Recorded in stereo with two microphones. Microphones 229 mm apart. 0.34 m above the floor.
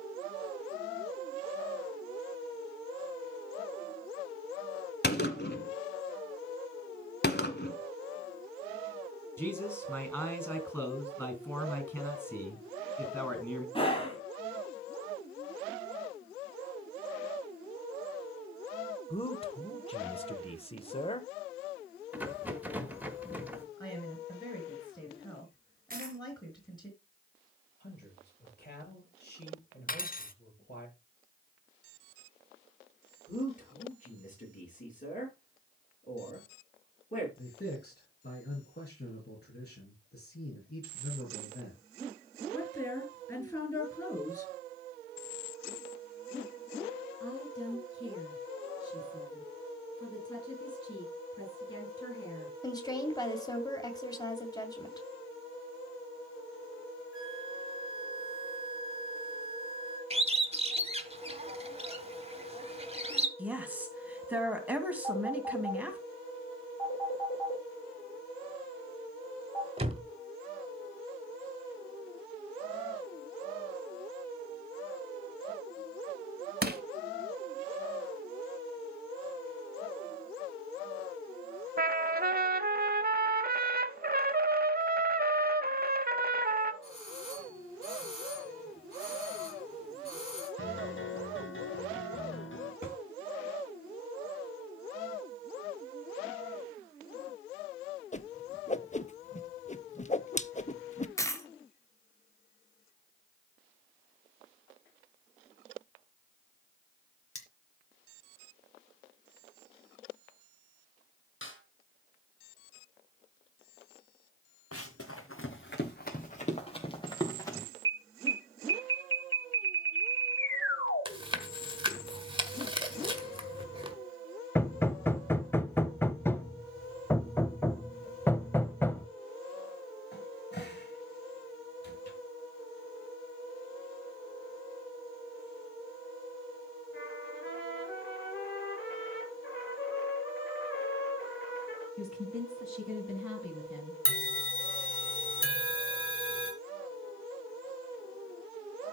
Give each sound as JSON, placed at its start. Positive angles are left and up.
{"t": 5.0, "sound": "a gunshot", "side_deg": 45, "distance_m": 1.3}
{"t": 9.4, "sound": "a man speaking", "side_deg": 10, "distance_m": 3.5}
{"t": 13.8, "sound": "a scream", "side_deg": 25, "distance_m": 2.5}
{"t": 19.1, "sound": "a man speaking", "side_deg": 25, "distance_m": 1.0}
{"t": 22.1, "sound": "a rattle", "side_deg": -10, "distance_m": 1.4}
{"t": 23.8, "sound": "a woman speaking", "side_deg": 20, "distance_m": 4.0}
{"t": 25.9, "sound": "a dropped coin", "side_deg": -40, "distance_m": 2.0}
{"t": 27.8, "sound": "a man speaking", "side_deg": 45, "distance_m": 7.5}
{"t": 29.9, "sound": "cutlery clinking", "side_deg": 40, "distance_m": 0.6}
{"t": 33.3, "sound": "a man speaking", "side_deg": 35, "distance_m": 7.5}
{"t": 37.4, "sound": "a man speaking", "side_deg": 45, "distance_m": 4.0}
{"t": 42.5, "sound": "a woman speaking", "side_deg": 15, "distance_m": 5.5}
{"t": 47.2, "sound": "a woman speaking", "side_deg": 20, "distance_m": 6.0}
{"t": 52.6, "sound": "a woman speaking", "side_deg": 15, "distance_m": 2.5}
{"t": 57.1, "sound": "a flute", "side_deg": 65, "distance_m": 3.0}
{"t": 60.1, "sound": "a bird", "side_deg": -25, "distance_m": 1.0}
{"t": 63.4, "sound": "a woman speaking", "side_deg": -5, "distance_m": 2.0}
{"t": 65.0, "sound": "a phone ringing", "side_deg": 35, "distance_m": 7.0}
{"t": 69.8, "sound": "a door slam", "side_deg": -25, "distance_m": 1.4}
{"t": 76.6, "sound": "crushing", "side_deg": -45, "distance_m": 1.2}
{"t": 81.8, "sound": "a trumpet", "side_deg": -40, "distance_m": 0.7}
{"t": 86.8, "sound": "a doorbell", "side_deg": 25, "distance_m": 6.0}
{"t": 90.6, "sound": "a piano", "side_deg": 60, "distance_m": 2.5}
{"t": 92.8, "sound": "a thud", "side_deg": 35, "distance_m": 6.5}
{"t": 98.1, "sound": "a whoosh", "side_deg": 30, "distance_m": 0.6}
{"t": 101.2, "sound": "a dropped coin", "side_deg": 15, "distance_m": 1.3}
{"t": 107.3, "sound": "cutlery clinking", "side_deg": 65, "distance_m": 2.5}
{"t": 111.4, "sound": "a snare drum", "side_deg": 60, "distance_m": 3.0}
{"t": 114.7, "sound": "running footsteps", "side_deg": 80, "distance_m": 2.0}
{"t": 117.8, "sound": "an alarm", "side_deg": 60, "distance_m": 1.3}
{"t": 121.0, "sound": "chewing", "side_deg": -20, "distance_m": 1.5}
{"t": 124.5, "sound": "hammering", "side_deg": 10, "distance_m": 0.5}
{"t": 130.1, "sound": "a cupboard door", "side_deg": 45, "distance_m": 1.9}
{"t": 136.9, "sound": "a trumpet", "side_deg": 50, "distance_m": 5.5}
{"t": 142.0, "sound": "a woman speaking", "side_deg": -5, "distance_m": 4.0}
{"t": 144.1, "sound": "a bell", "side_deg": 70, "distance_m": 2.0}